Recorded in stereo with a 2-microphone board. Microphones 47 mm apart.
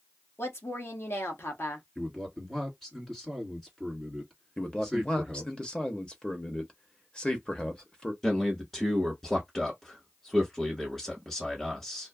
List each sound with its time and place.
0.4 s a woman speaking: 65° left (ahead or behind), 0.9 m
1.9 s a man speaking: 10° left (ahead or behind), 2 m
4.6 s a man speaking: 20° left (ahead or behind), 0.8 m
8.2 s a man speaking: 5° left (ahead or behind), 1.3 m